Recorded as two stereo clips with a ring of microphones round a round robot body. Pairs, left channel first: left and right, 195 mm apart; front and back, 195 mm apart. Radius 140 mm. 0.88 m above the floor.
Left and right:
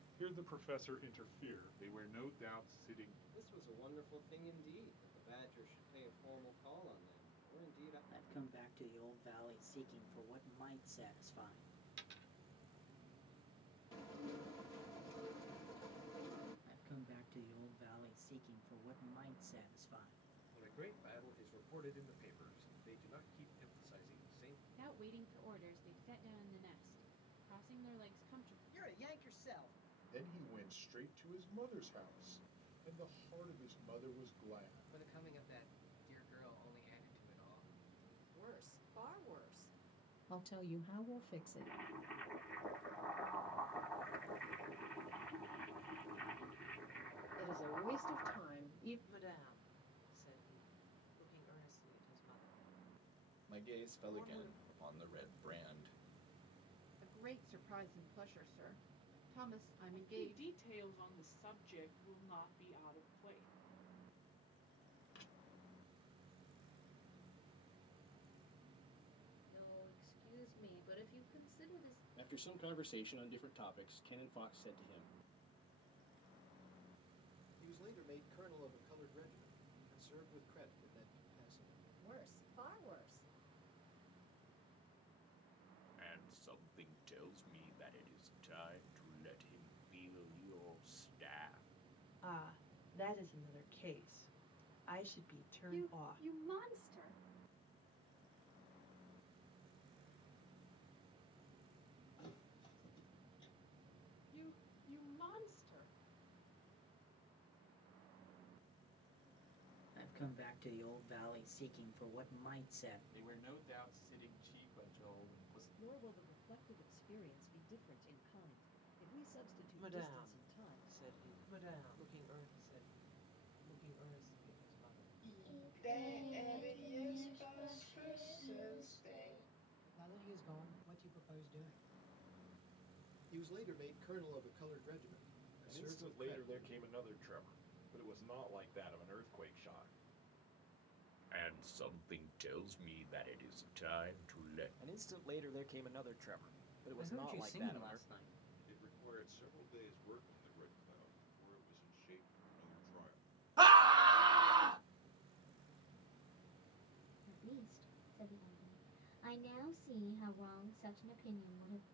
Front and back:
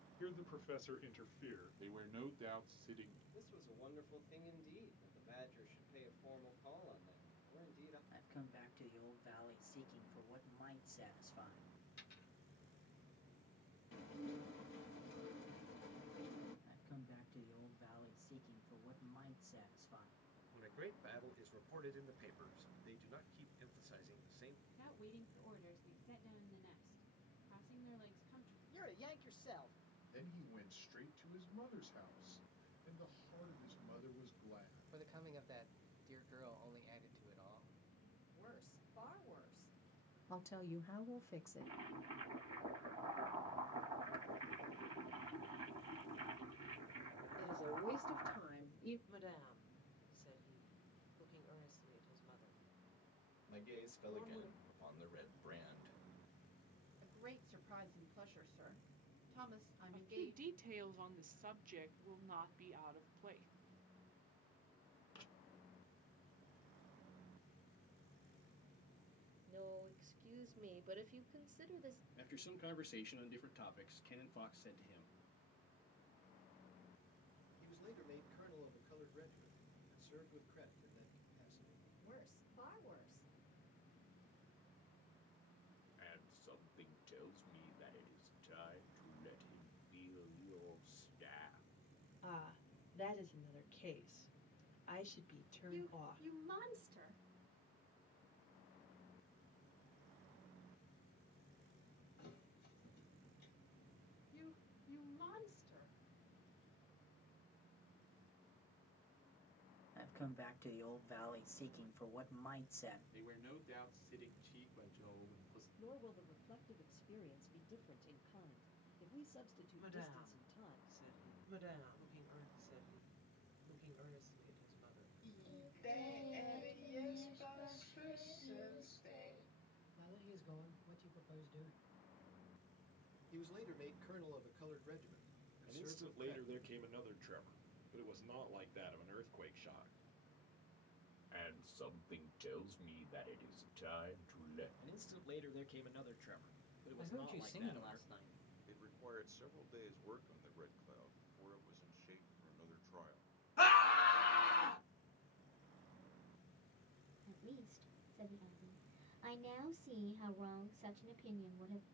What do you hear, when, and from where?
0.2 s a man speaking: 35° right, 0.7 m; by 1.7 s 35° left, 1.1 m
1.8 s a man speaking: 160° left, 0.5 m
3.3 s a man speaking: 35° left, 1.3 m
8.1 s a man speaking: 35° left, 1.5 m
12.0 s a dropped coin: 60° right, 0.7 m
13.9 s dishes clattering: 20° left, 1.2 m
16.6 s a man speaking: 70° right, 1.3 m
20.5 s a man speaking: 160° left, 0.8 m
24.7 s a woman speaking: 50° right, 0.6 m
28.7 s a man speaking: 65° left, 0.7 m
30.1 s a man speaking: 35° right, 1.0 m
34.9 s a man speaking: 110° left, 0.7 m
38.3 s a woman speaking: 45° right, 0.9 m
40.3 s a woman speaking: 60° left, 0.6 m
41.6 s boiling: 165° left, 0.7 m
47.4 s a woman speaking: 15° left, 1.0 m
49.1 s a woman speaking: 65° left, 1.2 m
53.5 s a man speaking: 30° right, 1.2 m
57.0 s a woman speaking: 130° right, 0.6 m
59.9 s a woman speaking: 145° left, 0.5 m
65.2 s writing: 70° left, 1.2 m
69.5 s a woman speaking: 135° left, 0.6 m
72.2 s a man speaking: 30° left, 1.0 m
77.6 s a man speaking: 5° right, 1.2 m
82.0 s a woman speaking: 40° right, 1.3 m
86.0 s a man speaking: straight ahead, 0.8 m
92.2 s a woman speaking: 15° left, 1.1 m
95.7 s a woman speaking: 175° right, 0.9 m
102.2 s a thud: 25° left, 1.2 m
104.3 s a woman speaking: 30° left, 1.2 m
110.0 s a man speaking: 75° left, 1.1 m
113.1 s a man speaking: 25° left, 1.6 m
115.8 s a man speaking: 55° left, 0.5 m
119.8 s a woman speaking: 25° right, 1.0 m
121.5 s a woman speaking: 155° left, 0.8 m
125.2 s singing: 40° left, 0.7 m
129.9 s a man speaking: 5° left, 1.5 m
133.3 s a man speaking: 105° right, 0.7 m
135.7 s a man speaking: 165° right, 0.6 m
141.3 s a man speaking: 70° right, 0.7 m
144.8 s a man speaking: 15° right, 0.6 m
147.0 s a man speaking: 35° left, 0.8 m
148.7 s a man speaking: 110° left, 0.7 m
153.6 s a scream: 25° right, 0.7 m
157.3 s a woman speaking: 130° left, 0.9 m